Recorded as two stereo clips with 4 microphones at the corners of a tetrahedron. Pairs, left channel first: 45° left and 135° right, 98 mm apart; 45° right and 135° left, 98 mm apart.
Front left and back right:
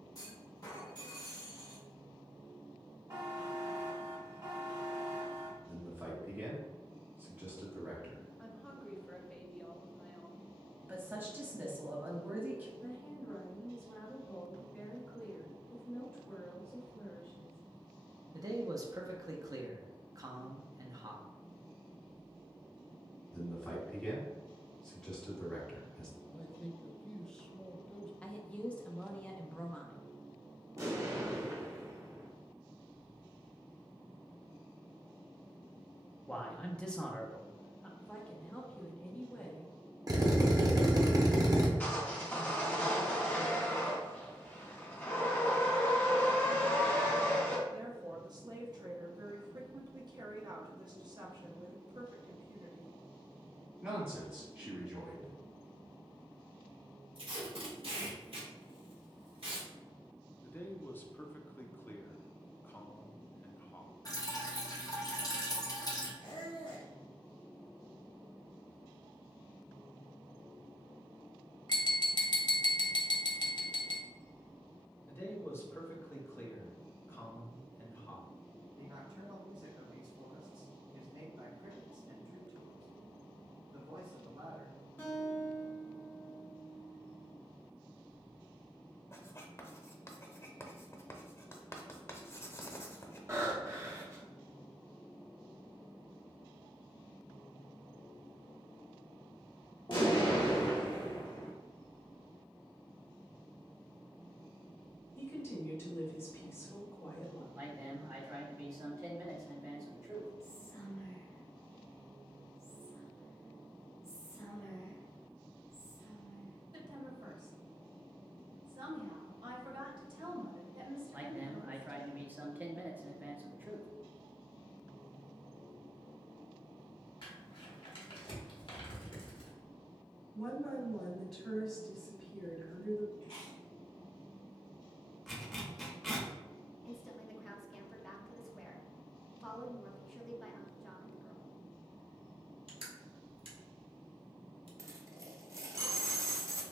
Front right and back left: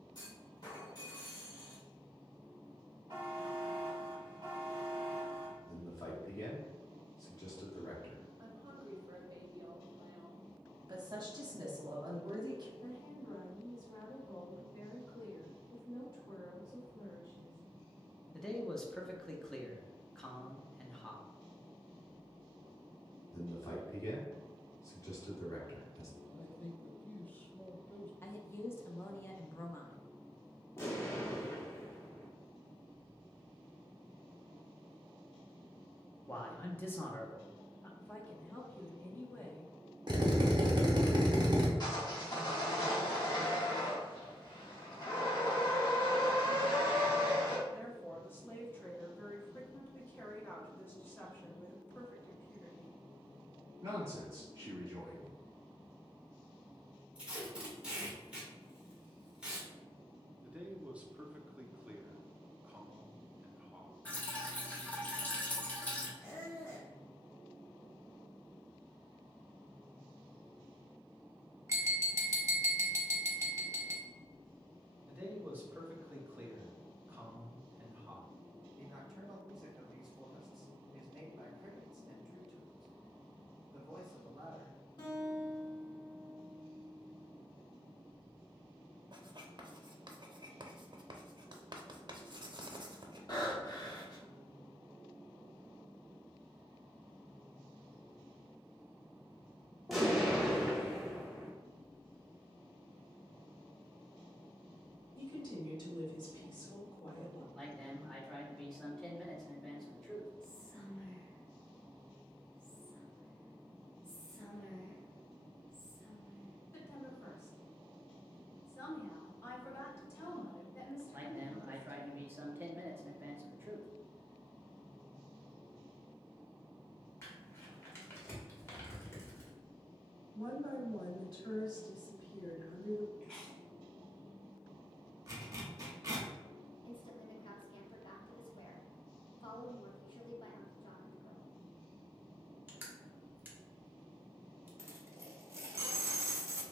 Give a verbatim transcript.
Then the fight began, suggested the rector. I'm hungry for a baby all of my own. But such dismissal of unworthy... The handwriting is rather bold, very clear, with no twirls or flourishes. The day was perfectly clear, calm, and hot. Then the fight began, suggested the rector. As I think that you small dose. I had used ammonia and bromide. Why, I'm dishonorable. If I can help you in any way. Therefore, the slave trader very frequently carried out this deception with perfect impunity. Nonsense, she rejoined. The day was perfectly clear, calm, and hot. The day was perfectly clear, calm, and hot. The nocturnal music of these forests is made by crickets and tree toads. The voice of the latter He continued to live his peaceful, quiet life. Like them, I tried to be some ten minutes in advance of the truth. Summer. Summer. Summer. September first. Somehow, I forgot to tell Mother that Mister Like them, I tried to be some ten minutes in advance of the truth. One by one, the tourists disappeared under the... Instantly, the crowd scampered back to the square, followed more surely by Uncle John and the girl.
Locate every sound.
0.1 s a clunk: straight ahead, 1.7 m
3.1 s a buzzer: 175° left, 1.4 m
5.7 s a man speaking: 75° right, 0.9 m
8.4 s a woman speaking: 125° left, 0.7 m
10.9 s a woman speaking: 160° left, 1.0 m
12.8 s a woman speaking: 25° right, 1.5 m
18.3 s a man speaking: 125° right, 0.6 m
23.3 s a man speaking: 30° right, 1.3 m
26.2 s a man speaking: 25° right, 0.6 m
28.2 s a woman speaking: 20° right, 0.5 m
30.8 s an explosion: 95° right, 0.9 m
36.3 s a man speaking: 25° right, 0.6 m
38.0 s a woman speaking: 15° right, 0.8 m
40.1 s a drill: 175° left, 0.7 m
41.8 s sawing: 20° right, 1.1 m
47.7 s a woman speaking: 105° right, 0.8 m
53.8 s a man speaking: 165° left, 1.3 m
57.1 s tape being pulled: 145° right, 1.3 m
60.4 s a man speaking: 80° left, 0.5 m
64.0 s dripping: 20° left, 0.8 m
66.2 s a squeak: 10° left, 1.5 m
71.7 s tapping: 80° left, 0.7 m
75.1 s a man speaking: 80° left, 0.9 m
78.8 s a man speaking: 140° right, 2.0 m
85.0 s a guitar: 15° right, 1.6 m
89.1 s writing: 100° left, 0.5 m
93.3 s breathing: 80° right, 0.9 m
99.9 s an explosion: 45° left, 1.1 m
105.2 s a woman speaking: 15° right, 1.5 m
107.5 s a man speaking: 120° right, 1.4 m
110.4 s whispering: 20° left, 0.9 m
116.7 s a woman speaking: 105° right, 1.3 m
121.1 s a man speaking: 170° left, 0.6 m
127.2 s crumpling: 20° left, 1.1 m
130.3 s a woman speaking: 40° right, 1.6 m
133.2 s chewing: 35° left, 1.9 m
135.3 s a zipper: 135° left, 0.7 m
136.8 s a woman speaking: 45° right, 0.8 m
142.7 s crushing: 155° right, 0.9 m
144.8 s a dropped coin: 175° right, 0.7 m